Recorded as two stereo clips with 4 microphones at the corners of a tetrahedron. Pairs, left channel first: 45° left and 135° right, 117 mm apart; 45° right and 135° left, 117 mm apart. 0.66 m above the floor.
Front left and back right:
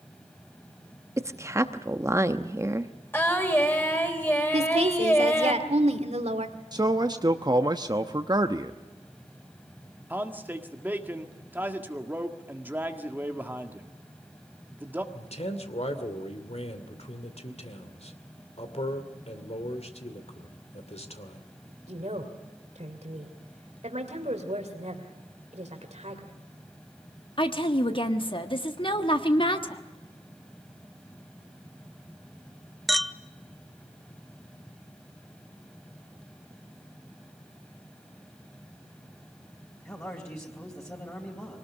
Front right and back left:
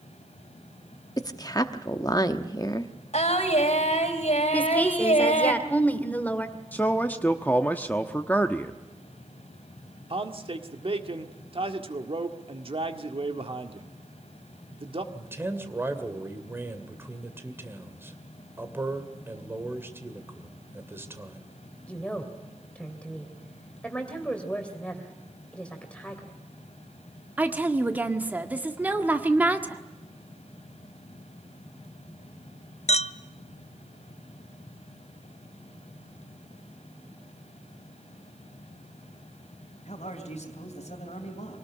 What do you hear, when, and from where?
1.2 s a woman speaking: 80° right, 0.9 m
3.1 s singing: 25° right, 3 m
4.5 s a woman speaking: 120° right, 1.9 m
6.7 s a man speaking: 110° right, 0.8 m
10.1 s a man speaking: 155° left, 1.8 m
15.1 s a man speaking: 65° left, 2.5 m
21.9 s a woman speaking: 125° right, 2.5 m
27.4 s a woman speaking: 65° left, 1.5 m
32.9 s a clink: 45° right, 0.5 m
39.9 s a man speaking: 20° right, 3 m